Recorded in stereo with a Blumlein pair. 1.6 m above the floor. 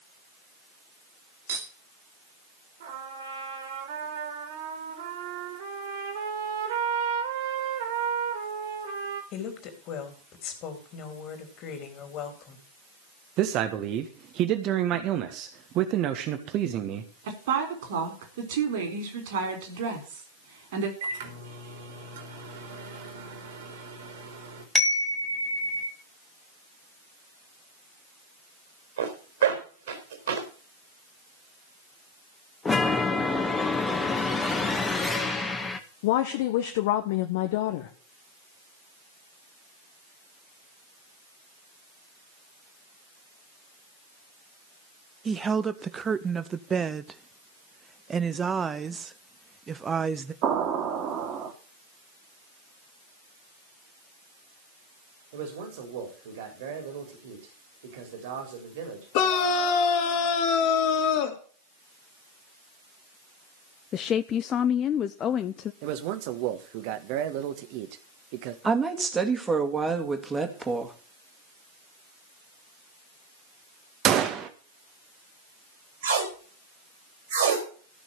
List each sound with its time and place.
1.5 s a clink: 65° right, 3.5 m
2.8 s a trumpet: 55° right, 3.5 m
9.3 s a woman speaking: 35° left, 3.5 m
13.4 s a man speaking: 35° right, 1.4 m
17.3 s a woman speaking: 60° right, 4 m
21.0 s a microwave: 60° right, 3.5 m
24.8 s a chime: 10° left, 2.5 m
29.0 s a zipper: 65° right, 4 m
32.6 s a chime: 15° left, 1.6 m
36.0 s a woman speaking: 50° left, 1.2 m
45.2 s a woman speaking: 20° right, 0.9 m
50.4 s an explosion: 35° right, 2.5 m
55.3 s a man speaking: 55° right, 3.5 m
59.1 s a scream: 45° left, 2.5 m
63.9 s a woman speaking: 30° left, 0.5 m
65.8 s a man speaking: 45° right, 1.5 m
68.7 s a woman speaking: 15° right, 2 m
74.0 s a gunshot: 30° right, 1.4 m
76.0 s tape being pulled: 65° right, 4 m